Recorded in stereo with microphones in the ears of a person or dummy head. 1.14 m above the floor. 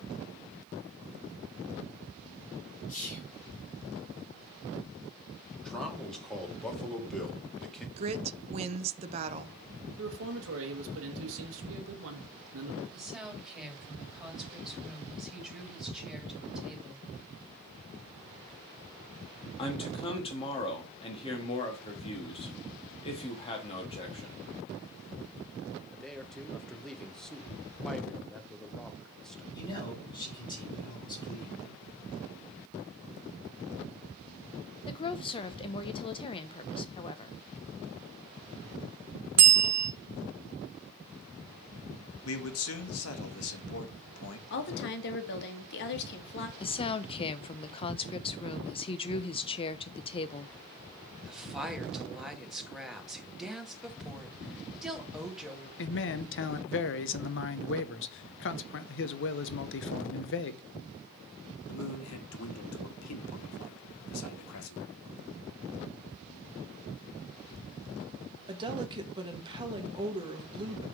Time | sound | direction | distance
2.9 | whispering | 40° left (ahead or behind) | 1.3 m
5.6 | a man speaking | 5° left (ahead or behind) | 1.8 m
8.0 | a woman speaking | 35° right (ahead or behind) | 0.7 m
10.0 | a man speaking | 75° right (ahead or behind) | 1.0 m
12.9 | a woman speaking | 5° right (ahead or behind) | 2.5 m
19.6 | a man speaking | 25° left (ahead or behind) | 1.6 m
25.9 | a man speaking | centre (ahead or behind) | 0.8 m
29.5 | a man speaking | 25° left (ahead or behind) | 3.5 m
34.9 | a woman speaking | 25° left (ahead or behind) | 0.7 m
39.4 | a bell | 15° right (ahead or behind) | 0.9 m
42.2 | a man speaking | 70° left (ahead or behind) | 1.5 m
44.5 | a woman speaking | 60° left (ahead or behind) | 1.6 m
46.6 | a woman speaking | 25° left (ahead or behind) | 0.5 m
51.2 | a woman speaking | centre (ahead or behind) | 1.6 m
55.8 | a man speaking | 55° left (ahead or behind) | 0.7 m
61.7 | a man speaking | 80° left | 1.6 m
68.5 | a woman speaking | 25° right (ahead or behind) | 1.4 m